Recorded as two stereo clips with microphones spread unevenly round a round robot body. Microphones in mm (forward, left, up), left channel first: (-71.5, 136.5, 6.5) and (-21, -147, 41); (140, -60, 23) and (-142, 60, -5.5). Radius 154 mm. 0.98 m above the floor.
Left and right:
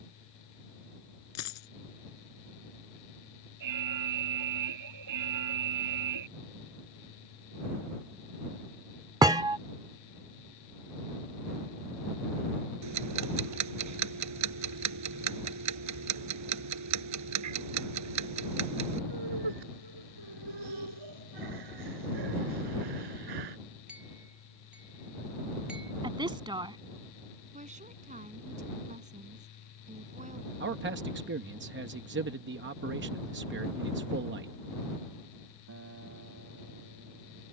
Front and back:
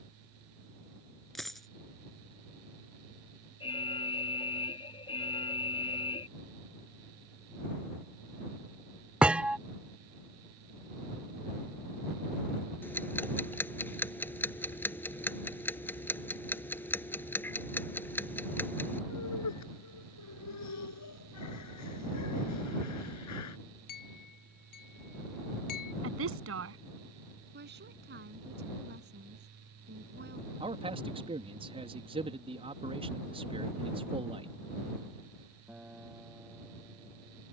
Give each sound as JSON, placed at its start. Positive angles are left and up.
{"t": 1.4, "sound": "a dropped coin", "azimuth_deg": 60}
{"t": 3.6, "sound": "an alarm", "azimuth_deg": -100}
{"t": 9.2, "sound": "a thud", "azimuth_deg": -110}
{"t": 12.8, "sound": "ticking", "azimuth_deg": -105}
{"t": 19.1, "sound": "laughter", "azimuth_deg": -60}
{"t": 23.9, "sound": "a clink", "azimuth_deg": 10}
{"t": 26.0, "sound": "a woman speaking", "azimuth_deg": -155}
{"t": 27.5, "sound": "a woman speaking", "azimuth_deg": -145}
{"t": 30.6, "sound": "a man speaking", "azimuth_deg": -135}
{"t": 35.7, "sound": "a guitar", "azimuth_deg": -120}